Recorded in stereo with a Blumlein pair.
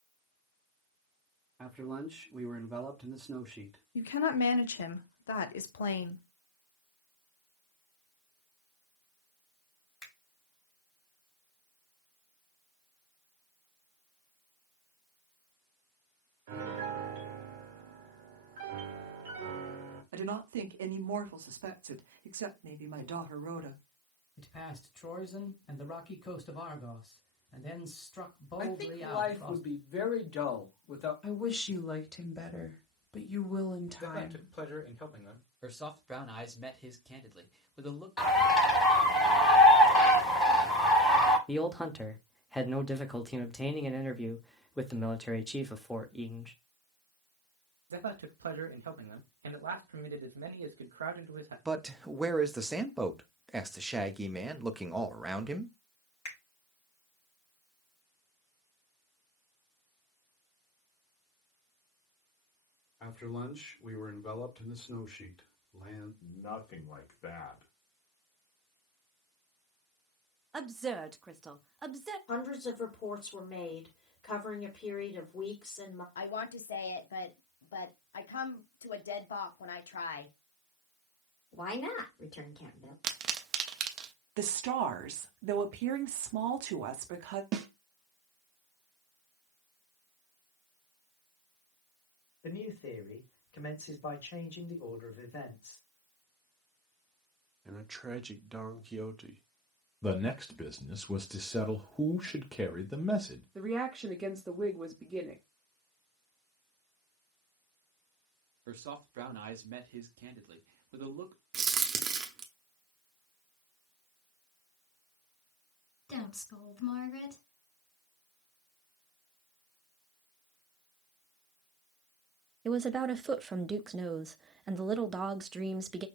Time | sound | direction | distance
1.6 | a man speaking | 10° right | 0.8 m
4.0 | a woman speaking | 60° left | 0.5 m
10.0 | a finger snap | 25° left | 2.0 m
16.5 | a piano | 55° right | 1.0 m
20.1 | a woman speaking | 60° right | 0.8 m
24.4 | a man speaking | 30° left | 2.0 m
28.6 | a man speaking | 40° left | 1.4 m
31.2 | a woman speaking | 10° left | 1.5 m
34.0 | a man speaking | 20° left | 1.4 m
35.6 | a man speaking | straight ahead | 1.2 m
38.2 | a bird | 20° left | 1.8 m
41.5 | a man speaking | 5° left | 0.8 m
47.9 | a man speaking | 70° right | 0.6 m
51.6 | a man speaking | 5° right | 0.6 m
56.2 | a finger snap | 50° left | 1.3 m
63.0 | a man speaking | 30° left | 1.6 m
66.2 | a man speaking | 40° left | 1.3 m
70.5 | a woman speaking | 15° right | 0.6 m
72.3 | a woman speaking | 25° left | 1.6 m
76.2 | a woman speaking | 60° left | 0.6 m
81.5 | a woman speaking | 35° left | 1.7 m
83.0 | a pop | 30° right | 0.6 m
84.4 | a woman speaking | 45° right | 0.8 m
87.5 | a snare drum | 35° right | 0.7 m
92.4 | a man speaking | 50° left | 1.5 m
97.7 | a man speaking | 10° right | 0.6 m
100.0 | a man speaking | 5° left | 0.6 m
103.5 | a woman speaking | 10° right | 0.7 m
108.7 | a man speaking | 55° right | 0.7 m
111.5 | a crack | 30° right | 0.8 m
116.1 | a woman speaking | 20° left | 2 m
122.7 | a woman speaking | 20° right | 0.6 m